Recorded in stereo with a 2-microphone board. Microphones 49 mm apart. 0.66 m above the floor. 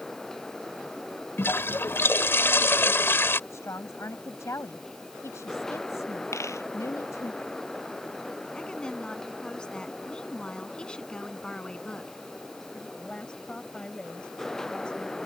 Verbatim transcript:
Strong's Arnica jelly keeps your skin smooth, new to Agamemnon proposed that, meanwhile, he should go and borrow a book. The last crop I raised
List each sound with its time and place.
1.4 s a toilet flushing: 55° left (ahead or behind)
3.5 s a woman speaking: 75° left (ahead or behind)
6.3 s a dropped coin: 85° left
8.6 s a woman speaking: 20° left (ahead or behind)
13.0 s a woman speaking: 20° left (ahead or behind)